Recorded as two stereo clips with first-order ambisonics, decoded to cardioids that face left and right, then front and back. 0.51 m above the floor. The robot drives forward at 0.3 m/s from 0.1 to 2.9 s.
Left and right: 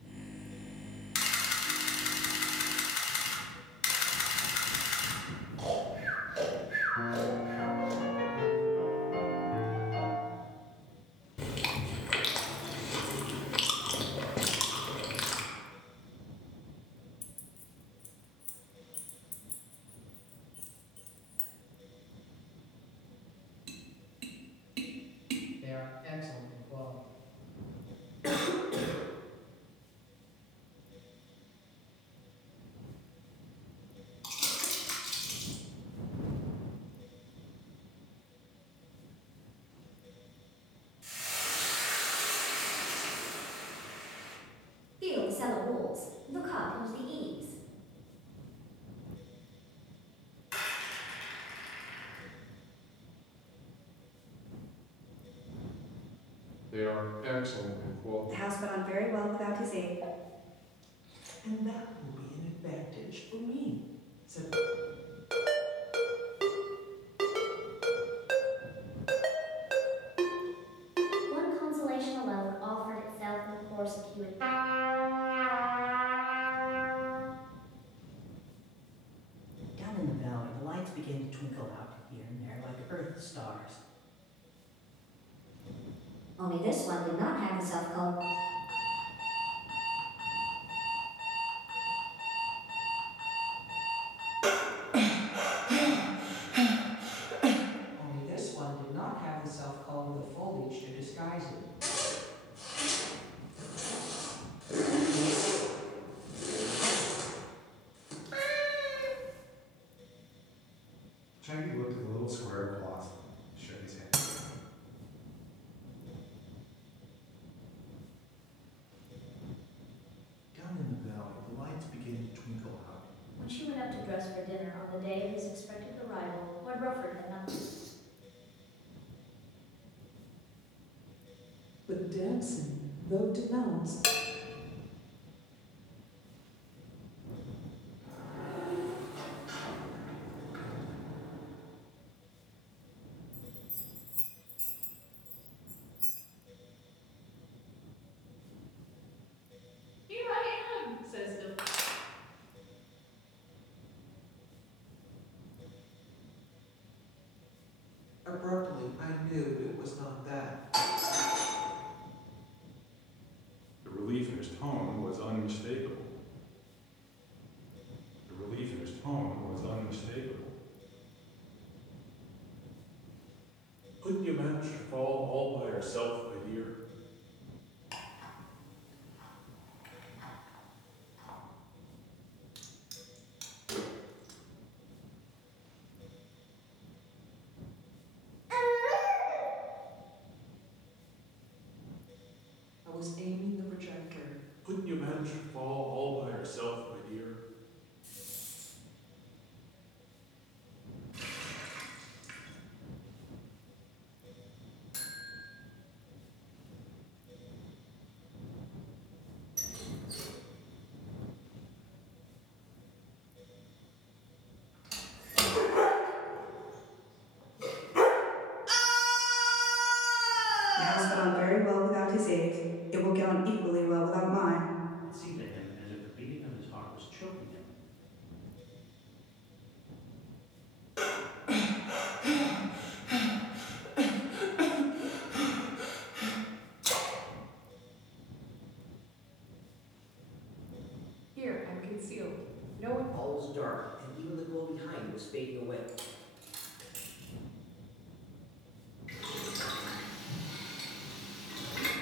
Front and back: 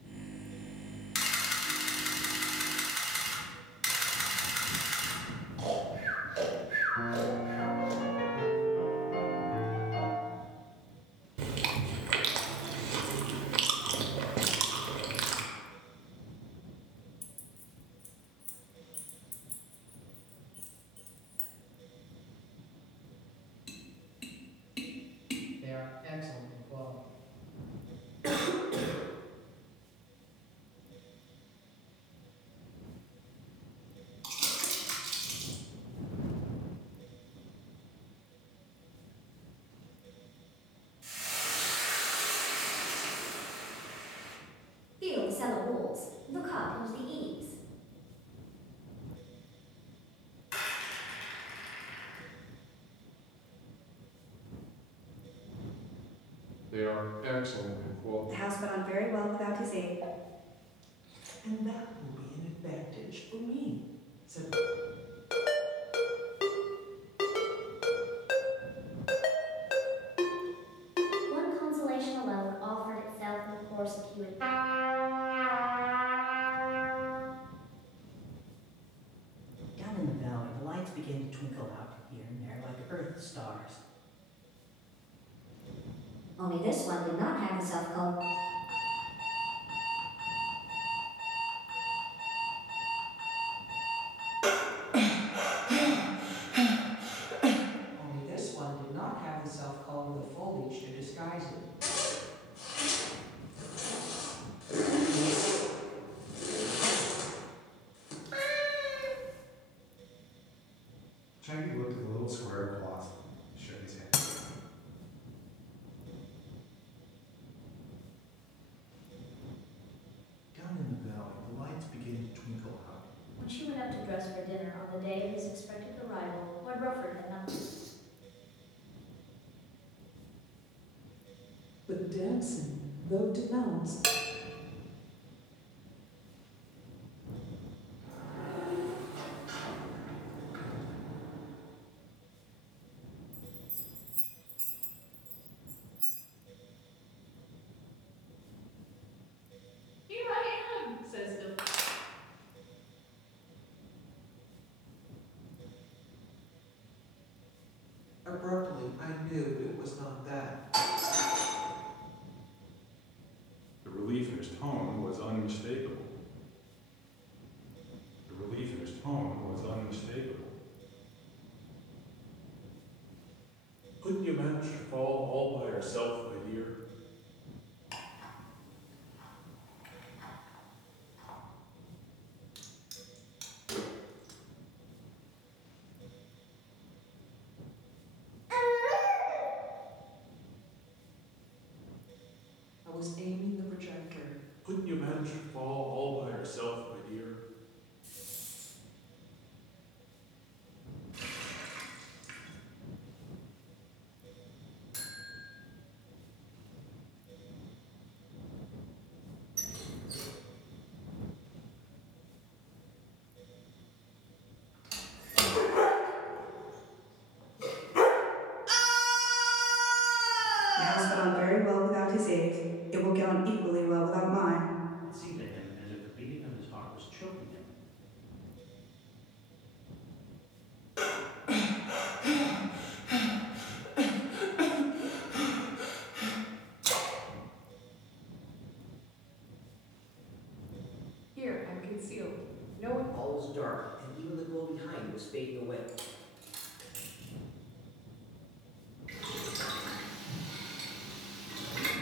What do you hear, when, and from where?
1.1 s a camera shutter: 60° left, 0.8 m; by 5.2 s 100° left, 0.7 m
5.6 s snoring: 170° right, 1.0 m
7.0 s a piano: 35° left, 1.5 m
11.4 s chewing: 160° left, 0.5 m
17.2 s keys jangling: 70° left, 0.5 m
23.7 s tapping: 75° right, 0.6 m
25.6 s a man speaking: 140° left, 1.6 m
28.2 s a cough: 155° left, 1.2 m
34.2 s crumpling: 150° left, 1.3 m
41.0 s frying: 175° left, 1.6 m
45.0 s a woman speaking: 145° right, 1.3 m
50.5 s a rattle: 45° left, 1.6 m
56.7 s a man speaking: straight behind, 1.0 m
58.3 s a woman speaking: 160° right, 0.8 m
60.0 s crumpling: 175° left, 1.4 m
61.4 s a woman speaking: 100° left, 1.9 m
64.5 s a ringtone: 25° right, 0.6 m
71.3 s a woman speaking: 165° left, 1.7 m
74.4 s a trumpet: 120° right, 1.2 m
79.8 s a man speaking: 85° left, 1.9 m
86.4 s a woman speaking: 135° right, 1.0 m
88.2 s an alarm clock: 125° left, 1.2 m
94.4 s breathing: 135° right, 0.7 m
98.0 s a woman speaking: 155° left, 1.9 m
101.8 s a zipper: 30° left, 0.8 m
108.2 s a cat meowing: 175° right, 1.3 m
111.4 s a man speaking: 35° left, 1.6 m
114.1 s breaking glass: 20° right, 0.6 m
120.5 s a man speaking: 40° left, 1.6 m
123.4 s a woman speaking: 40° left, 1.4 m
127.5 s writing: straight behind, 1.3 m
131.9 s a woman speaking: 40° left, 1.0 m
134.0 s a bell: 125° left, 0.6 m
138.0 s a sliding door: straight behind, 1.1 m
143.3 s a bell: 155° left, 0.8 m
150.1 s a woman speaking: 30° left, 1.7 m
151.6 s a pop: 170° left, 0.9 m
158.2 s a woman speaking: 80° left, 1.6 m
160.7 s a doorbell: 165° left, 1.9 m
163.8 s a man speaking: 70° left, 0.8 m
168.3 s a man speaking: 125° right, 1.6 m
174.0 s a man speaking: 165° right, 1.6 m
177.9 s ticking: 55° left, 1.1 m
182.6 s a crack: 135° right, 1.1 m
188.5 s a baby crying: 155° right, 1.5 m
192.8 s a woman speaking: 140° right, 1.1 m
194.7 s a man speaking: 150° right, 1.1 m
198.0 s a rattle: 115° left, 1.5 m
201.1 s a running tap: 155° right, 1.1 m
204.9 s a buzzer: 100° left, 1.2 m
209.6 s a squeak: 170° right, 1.2 m
215.5 s a dog barking: 35° left, 1.5 m
218.7 s a scream: 160° right, 0.8 m
220.8 s a woman speaking: 110° left, 1.7 m
225.0 s a man speaking: 110° left, 1.4 m
231.0 s breathing: 35° left, 0.7 m
236.8 s a splash: 160° left, 0.9 m
241.4 s a woman speaking: 95° right, 0.8 m
243.1 s a man speaking: 70° left, 1.7 m
245.9 s a dropped coin: 140° right, 1.1 m
249.1 s boiling: 150° left, 1.5 m